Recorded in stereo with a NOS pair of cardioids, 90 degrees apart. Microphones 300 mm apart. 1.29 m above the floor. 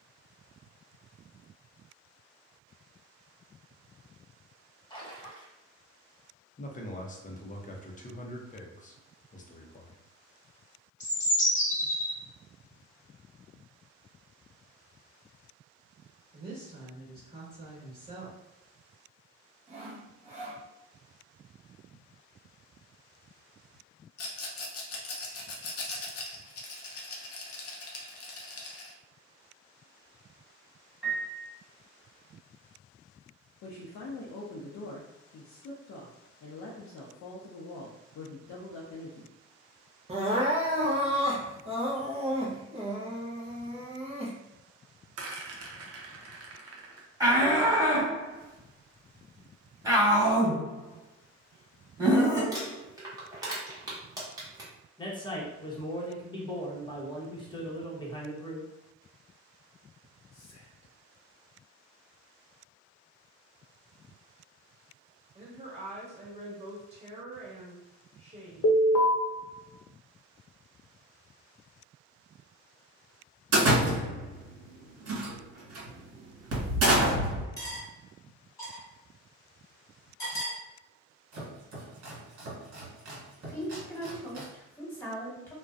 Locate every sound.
4.9 s a splash: 15° left, 0.8 m
6.6 s a man speaking: 25° left, 0.6 m
11.0 s a bird: 25° left, 0.8 m
16.3 s a woman speaking: 30° right, 1.2 m
19.7 s sawing: 25° right, 1.1 m
24.2 s a rattle: 55° left, 0.6 m
31.0 s a piano: 5° left, 1.5 m
33.6 s a woman speaking: 65° left, 0.5 m
40.1 s crying: 20° right, 0.7 m
45.2 s a rattle: 50° right, 0.6 m
47.2 s a shout: 10° right, 1.4 m
52.5 s crumpling: 10° right, 1.1 m
55.0 s a man speaking: 15° left, 0.8 m
60.3 s whispering: 55° left, 0.9 m
65.3 s a woman speaking: 20° right, 1.2 m
68.6 s an alarm: 60° left, 0.8 m
73.5 s a door slam: 60° right, 1.5 m
77.6 s cutlery clinking: 10° left, 1.4 m
81.3 s chopping: 60° right, 1.5 m
83.5 s a woman speaking: 10° left, 1.4 m